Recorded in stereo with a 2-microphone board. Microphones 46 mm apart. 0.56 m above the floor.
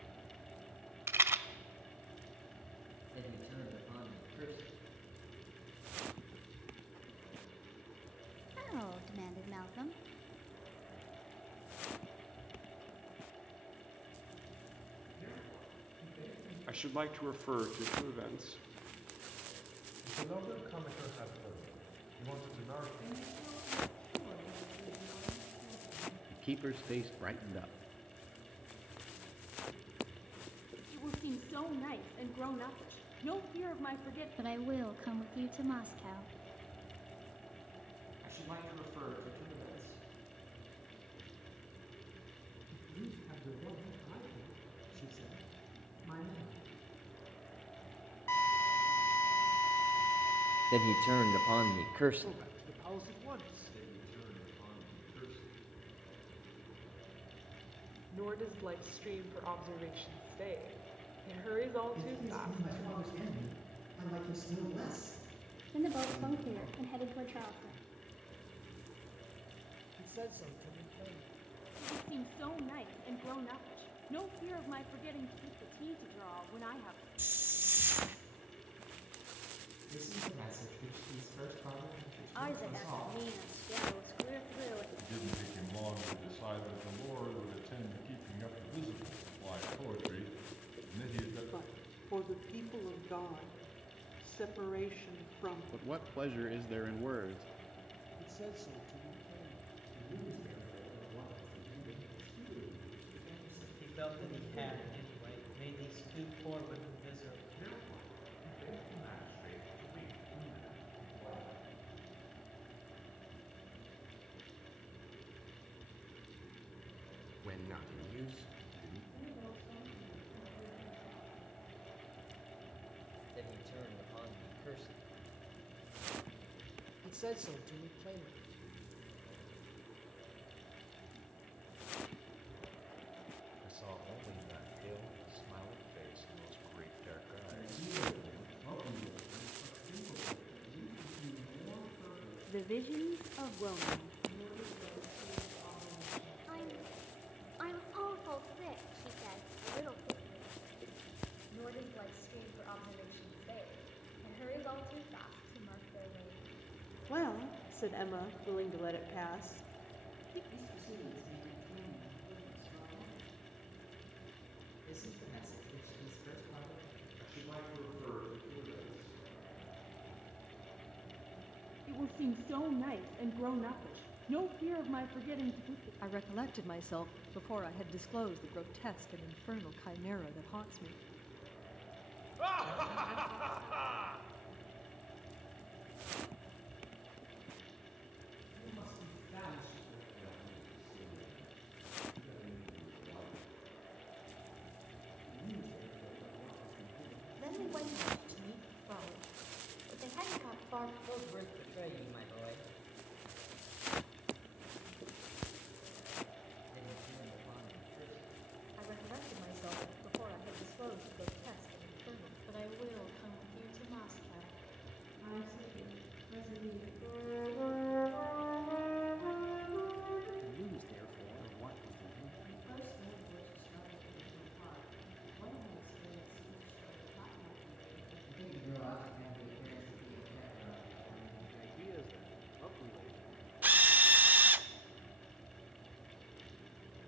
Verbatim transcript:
Then he turned upon the person. Oh, demanded Malcolm. I should like to refer to two events. The noble Comical had heard. He wanted to nourish him. The keeper's face brightened up. You will seem so nice and grown-uppish. No fear of my forgetting. But I will come with you to Moscow. I should like to refer to two events. These have the one I want, she said. My man. Then he turned upon me, cursing. Go back to the palace at once. Then he turned upon me, cursing. Nor does life stream for observation stay. It hurries all too fast. If he is my father's enemy, I like him still less. Then the boat swung clear and headed toward Charleston. He said so to me plainly. You seem so nice and grown-uppish. No fear of my forgetting to put the tea to draw when I have. This is the message which these first parliamentary Isaac after me and scandalous clear through it. It didn't take him long to decide that the Lord would attend to keeping up Elizabeth, like poetry, and that he had got. But for the people of God, separation from. But what pleasure is there in words? It said so to me plainly. The news, therefore, of what was intended speedily reached the camp. He felt that he had, anyway, made these two poor women miserable. Therefore, he begged the magistrate to wait till then. Why? When not in use, Denis. Then he turned upon me, cursing. He said so to me plainly. I saw only that pale, smiling face and those great dark eyes. The visions of Roman. I'm, I'm awful sick, she said, a little sickly. Nor does life stream for observation stay. It hurries all too fast to mark their way. Well, said Emma, willing to let it pass. These proceedings may contain an important straw man. This is the message which these first parliamentary. I should like to refer to two events. It will seem so nice and grown-uppish. No fear of my forgetting to put the. I recollected myself before I had disclosed the grotesque and infernal chimera that haunts me. You must be famished. Then they went out to meet the foe, but they hadn't got far. Those words betray you, my boy. Then he turned upon me, cursing. I recollected myself before I had disclosed the grotesque and infernal. But I will come with you to Moscow. I see. Presently. The news, therefore, of what was intended. The first men were to struggle in the little park. One man still seemed to show not much engagement. I think the girl ought to have the appearance of being chaperoned by a lady. Ideas then. Lovely lady.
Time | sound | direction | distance
1.1 | a rattle | 65° right (ahead or behind) | 0.7 m
3.1 | a man speaking | 45° right (ahead or behind) | 6 m
8.6 | a woman speaking | 5° left (ahead or behind) | 0.9 m
15.2 | a man speaking | 40° left (ahead or behind) | 9.5 m
16.7 | a man speaking | 25° right (ahead or behind) | 1.2 m
20.0 | a man speaking | 20° right (ahead or behind) | 3.5 m
23.0 | a woman speaking | 20° left (ahead or behind) | 4.5 m
26.3 | a man speaking | 25° right (ahead or behind) | 1.1 m
30.9 | a woman speaking | 45° left (ahead or behind) | 1.3 m
34.4 | a woman speaking | 30° right (ahead or behind) | 0.9 m
38.2 | a man speaking | 70° right (ahead or behind) | 3.5 m
42.7 | a man speaking | 10° left (ahead or behind) | 5.5 m
48.3 | a drill | 60° left (ahead or behind) | 5.5 m
50.7 | a man speaking | 40° right (ahead or behind) | 0.8 m
52.2 | a man speaking | 35° right (ahead or behind) | 1.5 m
53.7 | a man speaking | 30° left (ahead or behind) | 6 m
58.1 | a woman speaking | 30° right (ahead or behind) | 1.5 m
62.0 | a man speaking | 15° right (ahead or behind) | 10 m
65.7 | a woman speaking | 35° right (ahead or behind) | 1.2 m
70.0 | a man speaking | 45° right (ahead or behind) | 1.8 m
71.8 | a woman speaking | 35° left (ahead or behind) | 1.0 m
77.2 | a hiss | 50° right (ahead or behind) | 0.8 m
79.9 | a man speaking | 55° right (ahead or behind) | 4.5 m
82.3 | a woman speaking | 40° left (ahead or behind) | 1.4 m
85.0 | a man speaking | 20° left (ahead or behind) | 3.5 m
91.5 | a woman speaking | 25° left (ahead or behind) | 1.8 m
95.7 | a man speaking | 20° right (ahead or behind) | 0.6 m
98.2 | a man speaking | centre (ahead or behind) | 1.1 m
99.9 | a man speaking | 60° right (ahead or behind) | 8.5 m
103.8 | a man speaking | 20° left (ahead or behind) | 4 m
107.6 | a man speaking | 40° left (ahead or behind) | 7.5 m
111.0 | a man speaking | 30° left (ahead or behind) | 9 m
117.4 | a man speaking | 15° right (ahead or behind) | 1.6 m
119.1 | a woman speaking | 50° left (ahead or behind) | 9.5 m
123.3 | a man speaking | centre (ahead or behind) | 2.5 m
127.0 | a man speaking | 25° right (ahead or behind) | 1.5 m
133.6 | a man speaking | 25° right (ahead or behind) | 2 m
137.5 | a man speaking | 40° left (ahead or behind) | 3.5 m
142.5 | a woman speaking | 40° left (ahead or behind) | 1.0 m
144.3 | a woman speaking | 40° left (ahead or behind) | 8 m
146.5 | a woman speaking | 10° right (ahead or behind) | 1.4 m
151.5 | a woman speaking | 55° left (ahead or behind) | 2.5 m
157.1 | a woman speaking | 55° left (ahead or behind) | 1.3 m
160.5 | a woman speaking | 70° right (ahead or behind) | 7.5 m
164.9 | a man speaking | 85° left | 7.5 m
167.2 | a man speaking | 10° right (ahead or behind) | 7 m
171.9 | a woman speaking | 45° right (ahead or behind) | 0.9 m
176.0 | a woman speaking | 25° left (ahead or behind) | 0.7 m
182.4 | laughter | 10° right (ahead or behind) | 1.9 m
188.6 | a man speaking | 70° left (ahead or behind) | 9 m
189.9 | a man speaking | 10° right (ahead or behind) | 7 m
195.3 | a man speaking | 85° left | 9 m
197.4 | a woman speaking | 35° right (ahead or behind) | 2.5 m
201.1 | a man speaking | 55° left (ahead or behind) | 3 m
206.7 | a man speaking | 75° right (ahead or behind) | 5 m
208.8 | a woman speaking | 70° right (ahead or behind) | 2 m
212.5 | a woman speaking | 20° left (ahead or behind) | 2.5 m
215.2 | a woman speaking | 60° right (ahead or behind) | 5 m
217.0 | a flute | 35° left (ahead or behind) | 2.5 m
220.4 | a man speaking | 30° left (ahead or behind) | 1.3 m
222.4 | a woman speaking | 45° left (ahead or behind) | 6 m
228.3 | a man speaking | 60° left (ahead or behind) | 8 m
231.5 | a man speaking | 25° left (ahead or behind) | 1.6 m
233.6 | a drill | 40° right (ahead or behind) | 0.6 m